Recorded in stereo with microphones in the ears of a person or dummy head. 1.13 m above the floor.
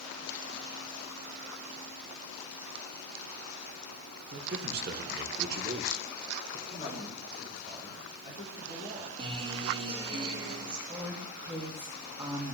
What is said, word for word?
What difference does it make which it is? It's not I just put the law. Lord is on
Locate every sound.
4.3 s a man speaking: 50° right (ahead or behind), 0.8 m
6.7 s a man speaking: 45° left (ahead or behind), 4.5 m
9.2 s a guitar: 30° right (ahead or behind), 0.9 m
10.9 s a woman speaking: 15° right (ahead or behind), 1.2 m